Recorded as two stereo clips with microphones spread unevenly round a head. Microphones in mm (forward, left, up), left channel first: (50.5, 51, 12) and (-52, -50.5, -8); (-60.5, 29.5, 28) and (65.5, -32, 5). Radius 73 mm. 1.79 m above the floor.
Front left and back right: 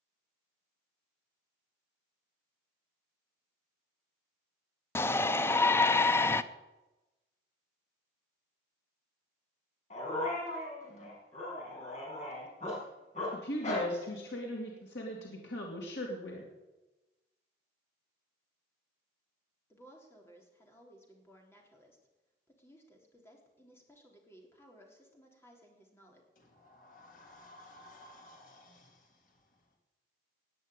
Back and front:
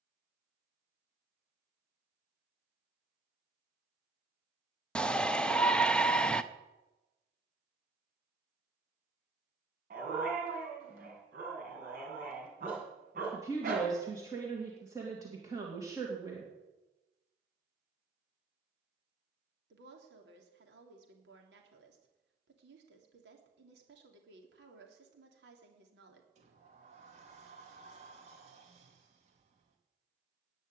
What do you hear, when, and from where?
5.0 s a shout: 90° left, 0.6 m
9.9 s a dog barking: 5° left, 5.5 m
13.3 s a woman speaking: 45° left, 2.5 m
19.7 s a woman speaking: 25° right, 3.5 m
26.4 s a sliding door: 20° left, 2.5 m